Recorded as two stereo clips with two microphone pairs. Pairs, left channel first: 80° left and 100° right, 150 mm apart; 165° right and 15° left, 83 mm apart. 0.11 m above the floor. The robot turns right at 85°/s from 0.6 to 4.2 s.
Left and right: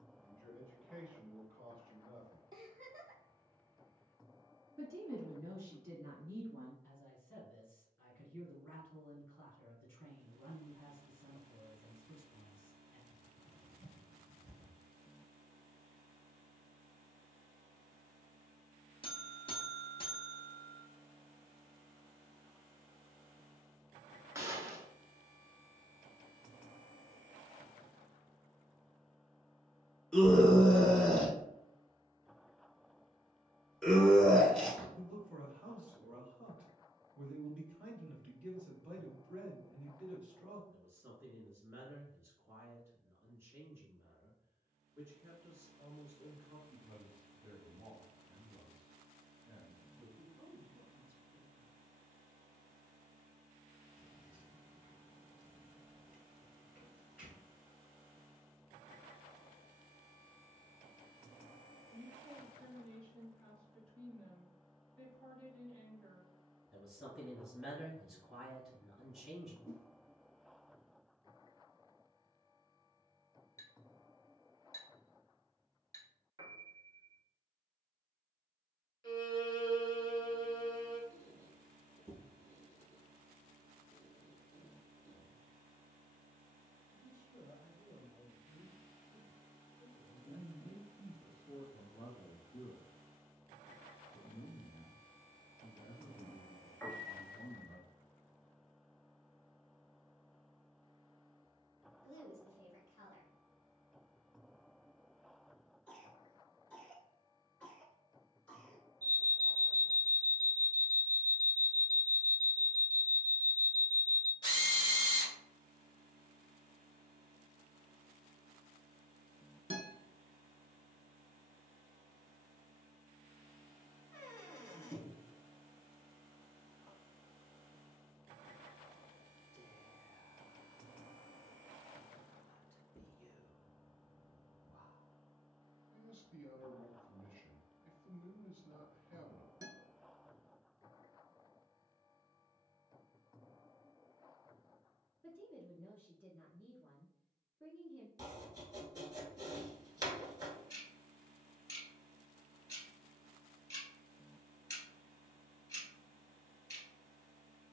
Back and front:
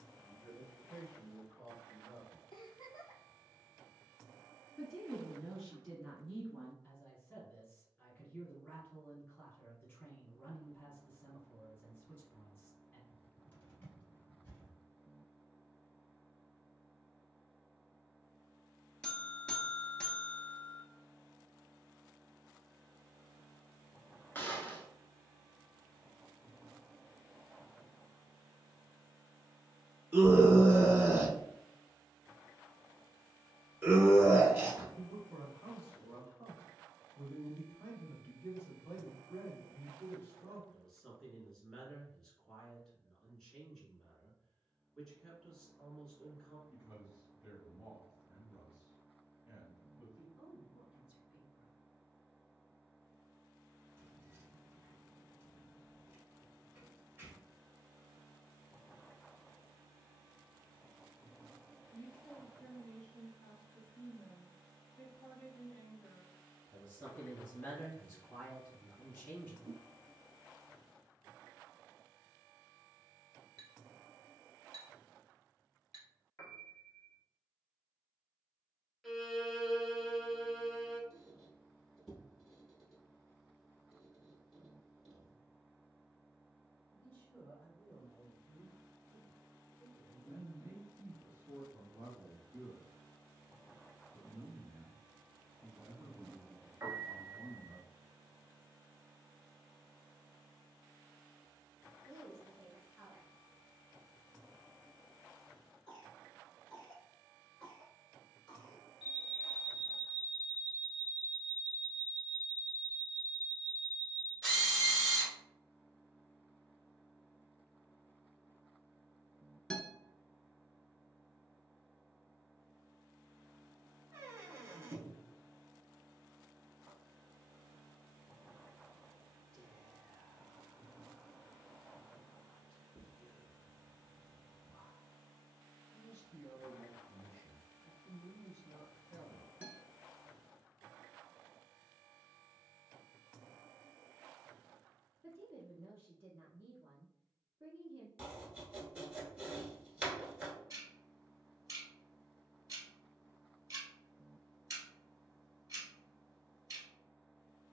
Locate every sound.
0.2 s a man speaking: 135° left, 1.2 m; by 2.4 s 70° right, 1.2 m
2.5 s a giggle: 160° right, 0.8 m; by 3.2 s 100° right, 0.8 m
4.8 s a woman speaking: 70° right, 1.6 m
6.8 s a man speaking: 135° left, 1.7 m
13.1 s a cupboard door: 130° right, 1.5 m
19.0 s a buzzer: 115° left, 0.7 m
24.4 s a gunshot: 145° right, 0.7 m
30.1 s a scream: straight ahead, 1.2 m
35.0 s a man speaking: 170° right, 1.4 m
40.7 s a man speaking: 85° right, 1.2 m
46.7 s a man speaking: 45° right, 1.7 m
50.4 s a woman speaking: 40° right, 1.6 m
54.0 s keys jangling: 30° right, 1.4 m
61.9 s a woman speaking: 150° left, 1.7 m
66.7 s a man speaking: 175° left, 1.8 m
69.7 s a whoosh: 10° left, 1.4 m
73.6 s a clink: 15° left, 1.3 m
76.4 s a piano: 130° right, 0.6 m
79.0 s a violin: 105° left, 0.7 m
81.1 s a squeak: 75° right, 1.1 m
86.9 s a man speaking: 130° left, 1.3 m
90.2 s a man speaking: 65° left, 1.5 m
96.8 s a piano: 20° left, 1.0 m
102.0 s a woman speaking: 40° left, 1.9 m
105.9 s a cough: 140° left, 1.1 m
109.0 s an alarm: 55° right, 1.9 m
114.4 s a drill: 105° left, 1.1 m
119.7 s a guitar: 90° right, 0.6 m
124.1 s a squeak: 20° left, 0.7 m
129.5 s whispering: 125° left, 1.1 m
135.9 s a man speaking: 170° right, 1.5 m
139.6 s a guitar: 50° right, 0.6 m
145.2 s a woman speaking: 20° left, 1.1 m
148.2 s chopping: 50° right, 0.9 m
150.7 s ticking: 20° left, 1.3 m